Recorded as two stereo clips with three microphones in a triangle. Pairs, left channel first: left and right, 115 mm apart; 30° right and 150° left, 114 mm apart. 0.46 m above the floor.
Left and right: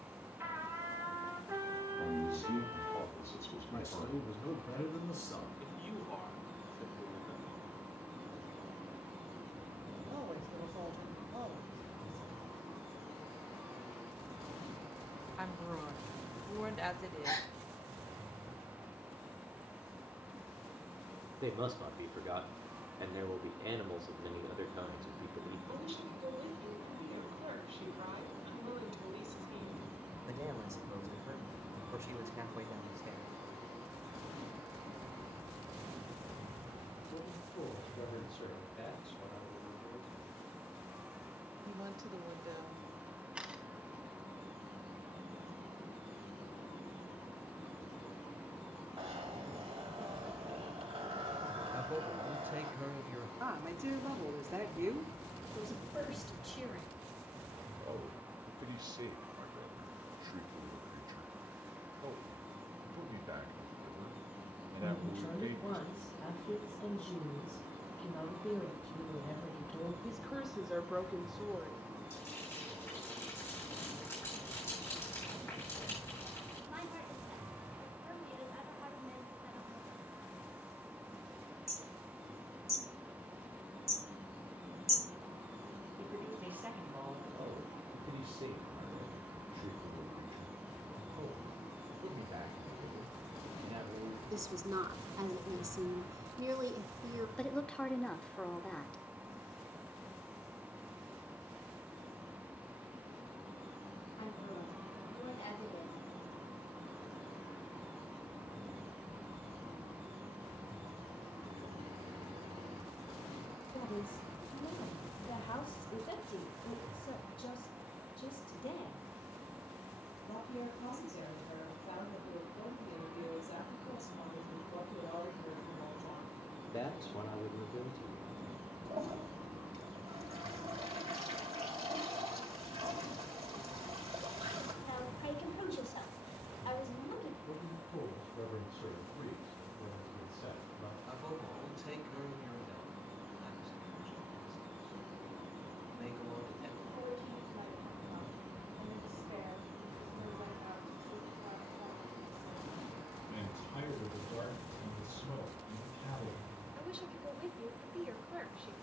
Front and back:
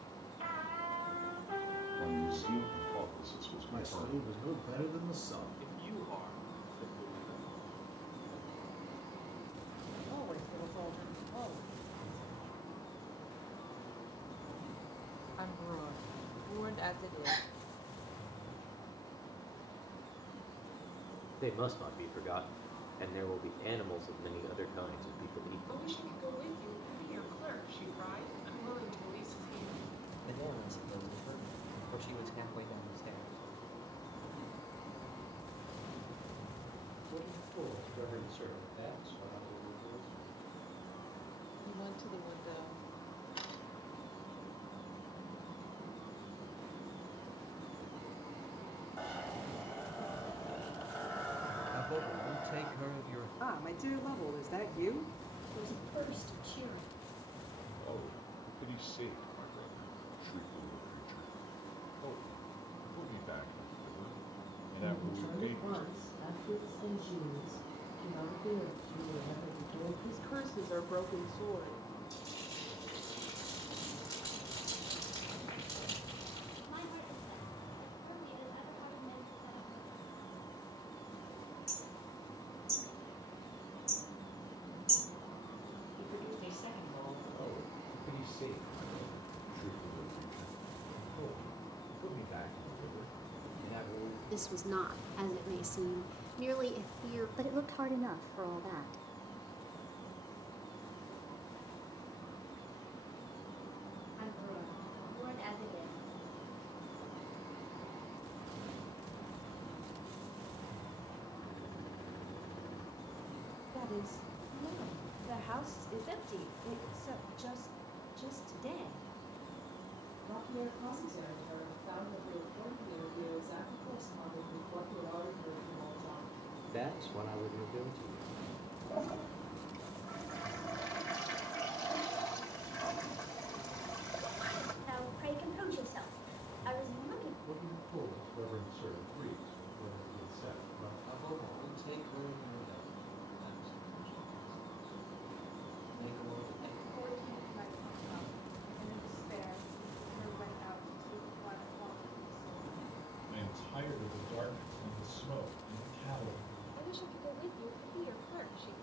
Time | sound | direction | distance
0.4 | a trumpet | 20° right | 8 m
2.0 | a man speaking | 25° left | 7.5 m
3.7 | a man speaking | 125° left | 1.5 m
5.6 | a man speaking | 25° left | 1.5 m
10.1 | a man speaking | 65° right | 1.6 m
15.4 | a woman speaking | straight ahead | 0.9 m
17.2 | a gasp | 115° left | 1.5 m
21.4 | a man speaking | 75° right | 1.1 m
25.7 | a woman speaking | 75° right | 3.5 m
30.2 | a man speaking | 30° right | 1.6 m
37.1 | a man speaking | 60° left | 6 m
38.8 | a man speaking | 15° left | 5 m
41.6 | a woman speaking | 50° right | 1.0 m
43.4 | a camera shutter | 10° right | 1.3 m
49.0 | a zipper | 95° right | 1.6 m
51.7 | a man speaking | 150° right | 0.8 m
53.4 | a woman speaking | 60° right | 1.2 m
55.5 | a woman speaking | straight ahead | 4 m
57.8 | a man speaking | 50° right | 1.2 m
64.8 | a woman speaking | 20° left | 2.5 m
70.0 | a woman speaking | 5° right | 1.3 m
72.1 | frying | 25° left | 5.5 m
76.7 | a woman speaking | 10° right | 3 m
81.7 | hammering | 25° left | 5 m
86.0 | a man speaking | 15° right | 5.5 m
87.3 | a man speaking | 70° right | 1.5 m
94.3 | a woman speaking | 125° right | 1.3 m
97.4 | a woman speaking | 160° left | 0.7 m
104.2 | a woman speaking | 50° left | 6.5 m
111.4 | a gunshot | 70° right | 3.5 m
113.7 | a woman speaking | 65° left | 1.7 m
120.2 | a woman speaking | 95° left | 6 m
126.7 | a man speaking | 70° left | 1.0 m
128.8 | a toilet flushing | 85° right | 1.8 m
134.8 | a woman speaking | 80° left | 3 m
137.4 | a man speaking | 100° left | 2 m
141.1 | a man speaking | straight ahead | 4 m
146.8 | a woman speaking | 85° right | 3 m
153.3 | a man speaking | 25° left | 8.5 m
156.8 | a woman speaking | 15° right | 1.4 m